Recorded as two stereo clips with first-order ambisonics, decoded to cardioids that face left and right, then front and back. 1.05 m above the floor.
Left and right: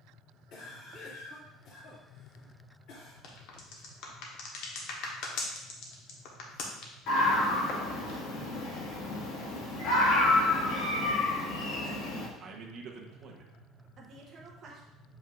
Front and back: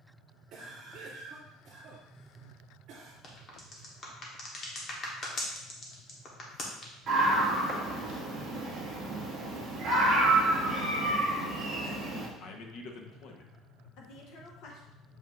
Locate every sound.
0.5 s a cough: 125° left, 2.0 m
3.2 s a crack: 60° left, 1.2 m
7.1 s a scream: 120° left, 1.7 m
12.4 s a man speaking: 35° right, 1.0 m
14.0 s a woman speaking: 30° right, 0.9 m